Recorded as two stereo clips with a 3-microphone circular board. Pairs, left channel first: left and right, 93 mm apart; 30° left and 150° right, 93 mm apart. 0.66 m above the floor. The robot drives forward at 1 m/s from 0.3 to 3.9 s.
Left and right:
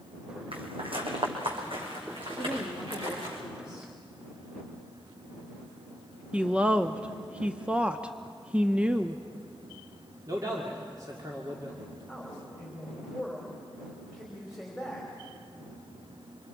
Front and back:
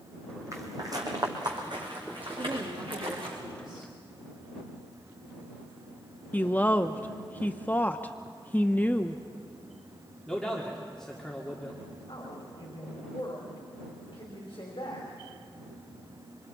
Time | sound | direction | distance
0.5 | footsteps | 95° right | 2.5 m
2.4 | a woman speaking | 155° right | 1.4 m
6.3 | a woman speaking | 25° right | 0.6 m
10.3 | a man speaking | 50° right | 1.9 m
12.1 | a man speaking | straight ahead | 3 m